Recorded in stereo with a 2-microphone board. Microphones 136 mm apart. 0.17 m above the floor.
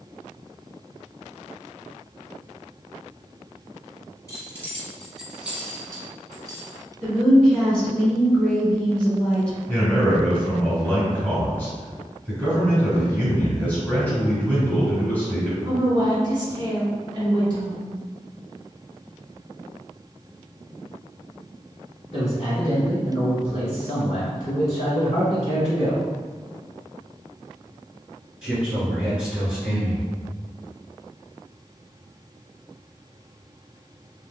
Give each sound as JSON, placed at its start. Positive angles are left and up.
{"t": 4.3, "sound": "keys jangling", "side_deg": 25, "distance_m": 1.0}
{"t": 7.0, "sound": "a woman speaking", "side_deg": 5, "distance_m": 1.7}
{"t": 9.7, "sound": "a man speaking", "side_deg": 10, "distance_m": 1.8}
{"t": 15.6, "sound": "a woman speaking", "side_deg": -30, "distance_m": 1.6}
{"t": 22.1, "sound": "a man speaking", "side_deg": 30, "distance_m": 1.3}
{"t": 28.4, "sound": "a man speaking", "side_deg": -5, "distance_m": 1.8}